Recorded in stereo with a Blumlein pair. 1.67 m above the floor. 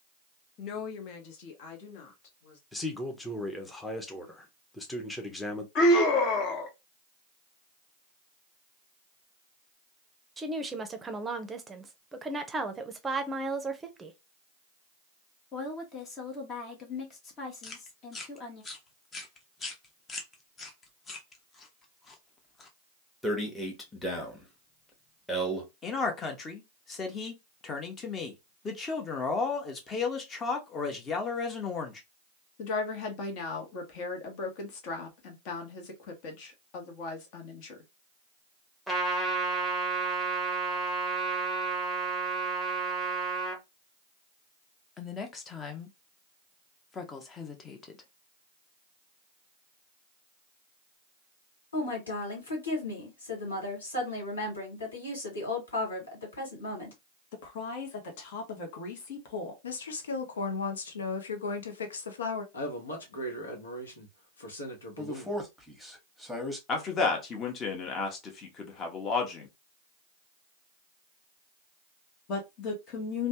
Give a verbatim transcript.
No, Your Majesty, I do not. Was to see gold jewelry of the highest order. The student should examine... She knew she must have come a long distance, but could not tell if it was five miles or fifty. Boil with this a little bag of mixed spices and two onions. Thirty-eight down. L. In our country, said he, turning to me, the children are all as pale as chalk or as yaller as an orange. The driver had by now repaired a broken strap and found his equipage otherwise uninjured. And the next time, Freckles hesitated. Oh, my darling, forgive me, said the mother, suddenly remembering that the use of the old proverb at the present moment. The prize at the top of a greasy pole. Mister Skillcorn wants to know if you're going to fix the flower. I have a much greater admiration for Senator Bloom. For the fourth piece, Cyrus. After that, he went in and asked if he could have a lodging. But the community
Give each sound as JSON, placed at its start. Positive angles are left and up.
{"t": 0.6, "sound": "a woman speaking", "azimuth_deg": 35, "distance_m": 0.6}
{"t": 2.7, "sound": "a man speaking", "azimuth_deg": 10, "distance_m": 0.8}
{"t": 5.8, "sound": "a scream", "azimuth_deg": 35, "distance_m": 1.2}
{"t": 10.4, "sound": "a woman speaking", "azimuth_deg": -15, "distance_m": 0.7}
{"t": 15.5, "sound": "a woman speaking", "azimuth_deg": 30, "distance_m": 1.0}
{"t": 17.6, "sound": "chewing", "azimuth_deg": 20, "distance_m": 0.8}
{"t": 23.2, "sound": "a man speaking", "azimuth_deg": 10, "distance_m": 1.1}
{"t": 25.8, "sound": "a man speaking", "azimuth_deg": 25, "distance_m": 1.0}
{"t": 32.6, "sound": "a woman speaking", "azimuth_deg": 45, "distance_m": 1.1}
{"t": 38.9, "sound": "a trumpet", "azimuth_deg": 5, "distance_m": 1.1}
{"t": 45.0, "sound": "a woman speaking", "azimuth_deg": 20, "distance_m": 0.8}
{"t": 51.7, "sound": "a woman speaking", "azimuth_deg": 70, "distance_m": 1.8}
{"t": 57.3, "sound": "a woman speaking", "azimuth_deg": 50, "distance_m": 1.0}
{"t": 59.6, "sound": "a woman speaking", "azimuth_deg": 65, "distance_m": 0.8}
{"t": 62.5, "sound": "a man speaking", "azimuth_deg": 70, "distance_m": 1.3}
{"t": 65.0, "sound": "a man speaking", "azimuth_deg": 5, "distance_m": 1.2}
{"t": 66.7, "sound": "a man speaking", "azimuth_deg": 30, "distance_m": 1.0}
{"t": 72.3, "sound": "a woman speaking", "azimuth_deg": 35, "distance_m": 1.0}